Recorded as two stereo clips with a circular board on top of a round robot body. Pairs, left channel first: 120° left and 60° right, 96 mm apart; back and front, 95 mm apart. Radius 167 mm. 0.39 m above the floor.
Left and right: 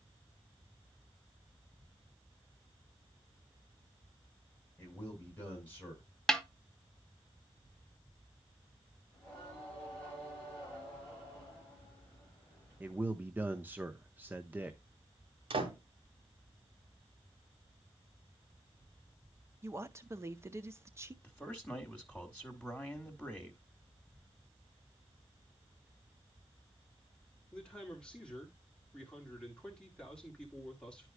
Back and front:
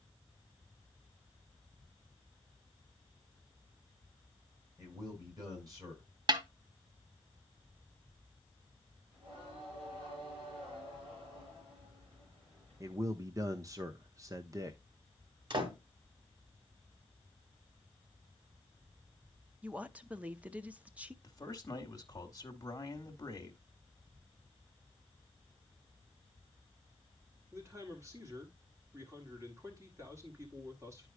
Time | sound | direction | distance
4.8 | a man speaking | 50° left | 4.5 m
6.3 | a snare drum | 35° left | 1.0 m
9.1 | singing | 40° left | 7 m
12.8 | a man speaking | 5° right | 1.0 m
15.5 | a door slam | 35° right | 2 m
19.6 | a woman speaking | 55° right | 0.9 m
21.2 | a man speaking | straight behind | 1.6 m
27.5 | a man speaking | 45° left | 1.8 m